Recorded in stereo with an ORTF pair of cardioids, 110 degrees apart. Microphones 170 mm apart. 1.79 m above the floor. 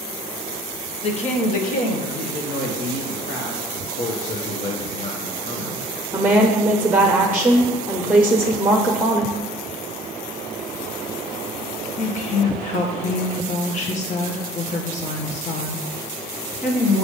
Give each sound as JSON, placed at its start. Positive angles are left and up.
{"t": 1.0, "sound": "a woman speaking", "azimuth_deg": 35, "distance_m": 1.2}
{"t": 3.7, "sound": "a man speaking", "azimuth_deg": 40, "distance_m": 1.6}
{"t": 6.1, "sound": "a woman speaking", "azimuth_deg": -10, "distance_m": 1.0}
{"t": 12.0, "sound": "a woman speaking", "azimuth_deg": 45, "distance_m": 1.6}